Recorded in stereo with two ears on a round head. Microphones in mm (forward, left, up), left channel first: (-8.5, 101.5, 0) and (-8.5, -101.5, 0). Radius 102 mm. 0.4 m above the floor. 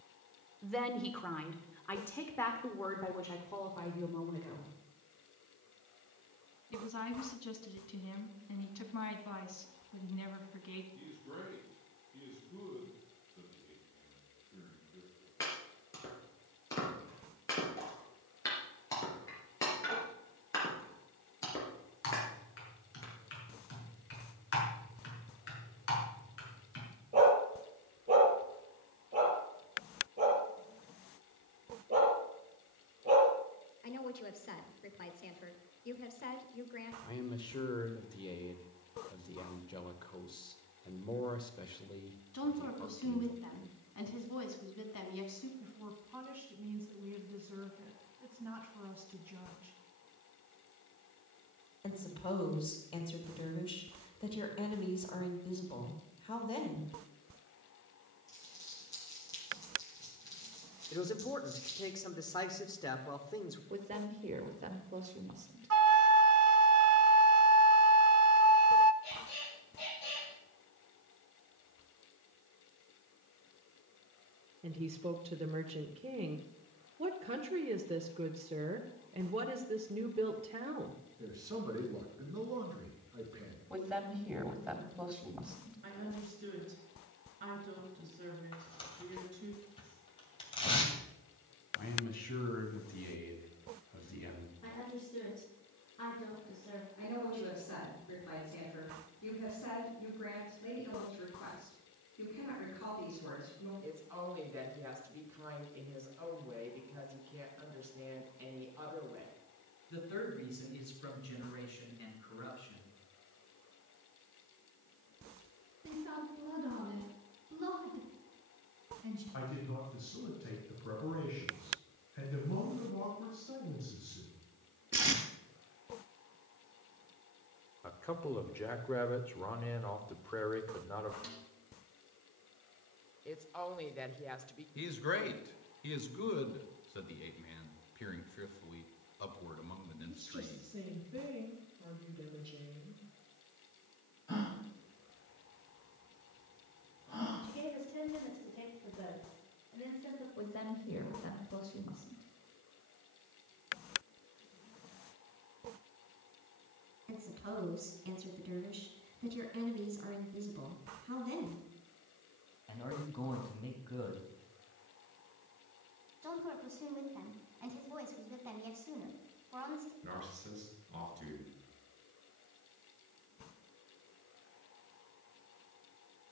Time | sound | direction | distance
0.6 | a woman speaking | centre (ahead or behind) | 1.4 m
6.7 | a woman speaking | 75° left (ahead or behind) | 2.5 m
10.9 | a man speaking | 20° left (ahead or behind) | 7.5 m
15.4 | chopping | 15° left (ahead or behind) | 4.5 m
22.0 | typing on a keyboard | 50° left (ahead or behind) | 5.5 m
27.1 | a dog barking | 35° right (ahead or behind) | 4.5 m
33.8 | a woman speaking | 40° left (ahead or behind) | 1.3 m
37.0 | a man speaking | 20° left (ahead or behind) | 1.3 m
42.3 | a woman speaking | 75° left (ahead or behind) | 3 m
45.6 | a woman speaking | 10° right (ahead or behind) | 3 m
51.8 | a woman speaking | 20° left (ahead or behind) | 2 m
58.3 | crumpling | 15° left (ahead or behind) | 6.5 m
60.9 | a man speaking | 15° left (ahead or behind) | 1.1 m
63.7 | a woman speaking | 30° right (ahead or behind) | 1.4 m
65.7 | a flute | 75° right (ahead or behind) | 0.5 m
69.0 | a squeak | 55° left (ahead or behind) | 8 m
74.6 | a woman speaking | 30° right (ahead or behind) | 0.9 m
81.2 | a man speaking | 15° right (ahead or behind) | 3.5 m
83.7 | a woman speaking | 5° right (ahead or behind) | 2.5 m
85.8 | a woman speaking | 35° right (ahead or behind) | 4.5 m
88.5 | tearing paper | 25° left (ahead or behind) | 2.5 m
91.8 | a man speaking | 40° left (ahead or behind) | 2.5 m
94.6 | a woman speaking | 25° left (ahead or behind) | 6 m
97.0 | a woman speaking | 75° left (ahead or behind) | 5.5 m
103.8 | a woman speaking | 10° right (ahead or behind) | 4 m
109.9 | a man speaking | 50° left (ahead or behind) | 5.5 m
115.8 | a woman speaking | 20° right (ahead or behind) | 5 m
119.3 | a man speaking | 60° left (ahead or behind) | 3 m
124.9 | tape being pulled | 10° right (ahead or behind) | 2 m
127.8 | a man speaking | 10° left (ahead or behind) | 1.3 m
131.2 | a snare drum | 5° left (ahead or behind) | 3 m
133.2 | a woman speaking | 5° left (ahead or behind) | 0.8 m
134.8 | a man speaking | 50° left (ahead or behind) | 1.4 m
140.1 | a woman speaking | 20° right (ahead or behind) | 5 m
144.3 | a gasp | 15° left (ahead or behind) | 4.5 m
147.4 | a woman speaking | 25° left (ahead or behind) | 7.5 m
150.4 | a woman speaking | 60° left (ahead or behind) | 1.7 m
157.1 | a woman speaking | 45° right (ahead or behind) | 3.5 m
162.7 | a man speaking | 20° left (ahead or behind) | 2.5 m
166.2 | a woman speaking | 10° right (ahead or behind) | 3 m
170.0 | a man speaking | 35° right (ahead or behind) | 5 m